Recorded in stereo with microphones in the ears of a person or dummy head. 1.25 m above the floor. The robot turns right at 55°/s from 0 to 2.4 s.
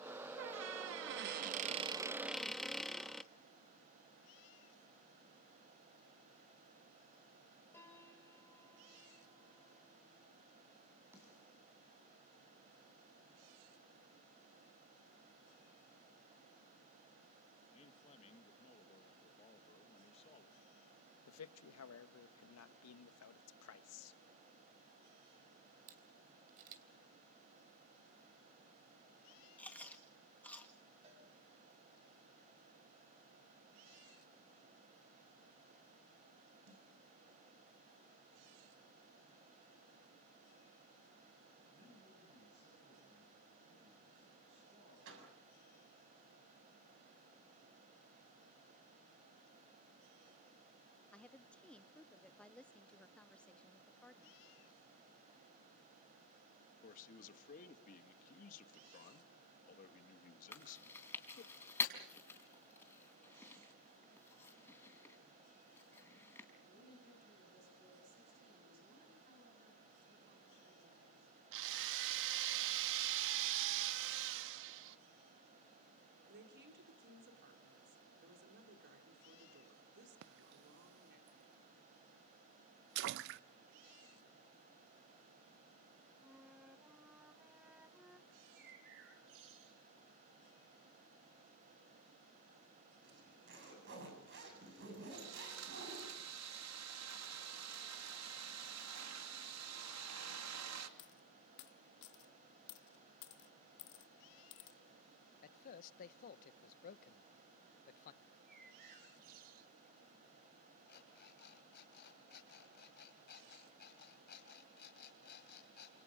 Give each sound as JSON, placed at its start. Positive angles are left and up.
{"t": 0.4, "sound": "a squeak", "azimuth_deg": -105, "distance_m": 1.0}
{"t": 7.7, "sound": "a piano", "side_deg": 10, "distance_m": 6.0}
{"t": 11.1, "sound": "a snare drum", "side_deg": -15, "distance_m": 7.0}
{"t": 17.7, "sound": "a man speaking", "side_deg": 35, "distance_m": 1.5}
{"t": 21.3, "sound": "a man speaking", "side_deg": 80, "distance_m": 1.1}
{"t": 25.9, "sound": "a camera shutter", "side_deg": -40, "distance_m": 3.5}
{"t": 29.6, "sound": "chewing", "side_deg": 5, "distance_m": 1.7}
{"t": 31.0, "sound": "a cowbell", "side_deg": -30, "distance_m": 7.5}
{"t": 36.7, "sound": "a snare drum", "side_deg": -65, "distance_m": 8.0}
{"t": 41.7, "sound": "a man speaking", "side_deg": -45, "distance_m": 9.0}
{"t": 45.0, "sound": "a door slam", "side_deg": -65, "distance_m": 7.5}
{"t": 51.1, "sound": "a woman speaking", "side_deg": 5, "distance_m": 0.6}
{"t": 56.8, "sound": "a man speaking", "side_deg": 45, "distance_m": 1.8}
{"t": 60.5, "sound": "chewing", "side_deg": 15, "distance_m": 5.0}
{"t": 66.6, "sound": "a woman speaking", "side_deg": -45, "distance_m": 9.0}
{"t": 71.5, "sound": "a drill", "side_deg": -60, "distance_m": 1.5}
{"t": 76.3, "sound": "a woman speaking", "side_deg": -55, "distance_m": 3.5}
{"t": 80.2, "sound": "a splash", "side_deg": -55, "distance_m": 0.5}
{"t": 86.2, "sound": "a flute", "side_deg": -10, "distance_m": 1.0}
{"t": 88.3, "sound": "a bird", "side_deg": -65, "distance_m": 8.5}
{"t": 93.0, "sound": "a zipper", "side_deg": -60, "distance_m": 7.5}
{"t": 95.1, "sound": "sawing", "side_deg": -80, "distance_m": 2.5}
{"t": 101.0, "sound": "a dropped coin", "side_deg": 65, "distance_m": 1.3}
{"t": 105.4, "sound": "a man speaking", "side_deg": 50, "distance_m": 0.7}
{"t": 108.2, "sound": "a bird", "side_deg": -45, "distance_m": 3.0}
{"t": 110.9, "sound": "an alarm clock", "side_deg": 50, "distance_m": 4.0}